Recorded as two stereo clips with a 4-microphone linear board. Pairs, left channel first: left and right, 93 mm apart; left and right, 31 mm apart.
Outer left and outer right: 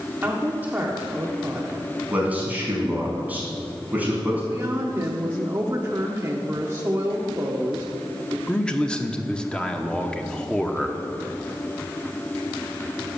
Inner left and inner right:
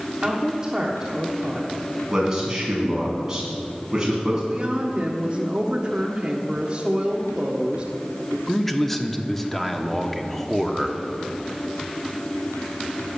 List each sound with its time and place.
0.2 s a woman speaking: 20° right (ahead or behind), 1.5 m
2.1 s a man speaking: 15° right (ahead or behind), 5.5 m
4.5 s a woman speaking: 30° right (ahead or behind), 1.2 m
8.5 s a man speaking: 10° left (ahead or behind), 1.0 m